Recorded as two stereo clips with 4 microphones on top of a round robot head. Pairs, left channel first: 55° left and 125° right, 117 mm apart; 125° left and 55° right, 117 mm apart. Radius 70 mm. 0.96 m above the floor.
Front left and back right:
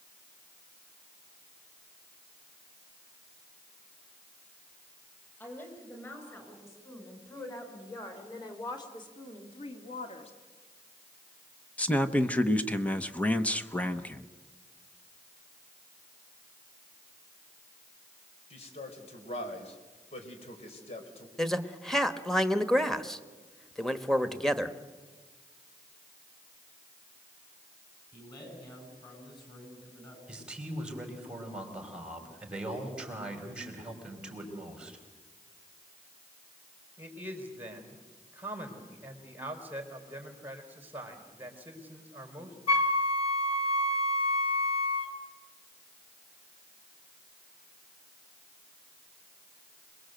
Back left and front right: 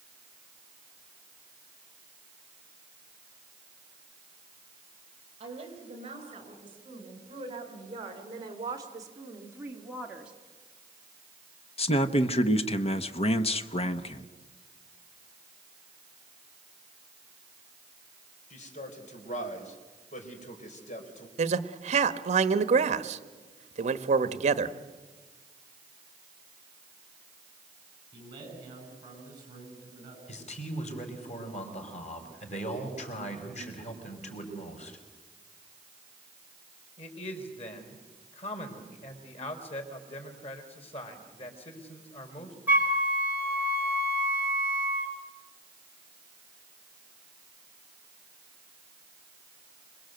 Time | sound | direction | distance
5.4 | a woman speaking | 15° right | 6.5 m
11.8 | a man speaking | 135° left | 1.1 m
18.5 | a man speaking | 95° left | 4 m
21.4 | a man speaking | 30° right | 1.2 m
28.1 | a man speaking | straight ahead | 9 m
30.3 | a man speaking | 155° left | 4.5 m
37.0 | a man speaking | 160° left | 4.5 m
42.7 | a flute | 20° left | 3.5 m